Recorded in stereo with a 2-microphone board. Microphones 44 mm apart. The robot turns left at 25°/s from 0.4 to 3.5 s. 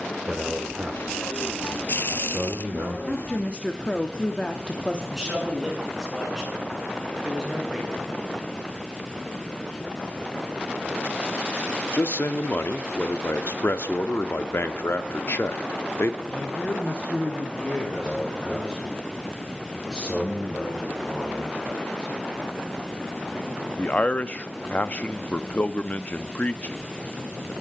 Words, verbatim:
said Al Cap. Starting now. After Mister Crow flew back to Pleasant. The shovel lifted the splash. It was heartbreaking. Just send the money, whether by express order or by bank draft or check. Paper. I hear Mister Dubier that Al Cap. Some The Irish passion for pilgrimage and preaching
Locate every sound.
0.3 s a man speaking: 15° right (ahead or behind), 2.0 m; by 3.0 s 65° right (ahead or behind), 2.0 m
3.1 s a woman speaking: 20° left (ahead or behind), 1.2 m; by 5.0 s 25° left (ahead or behind), 1.2 m
5.1 s a man speaking: 15° right (ahead or behind), 9.5 m
11.9 s a man speaking: 55° left (ahead or behind), 1.2 m
16.2 s a man speaking: 25° left (ahead or behind), 7 m
17.9 s a man speaking: 15° left (ahead or behind), 7.5 m
23.8 s a man speaking: 30° left (ahead or behind), 0.5 m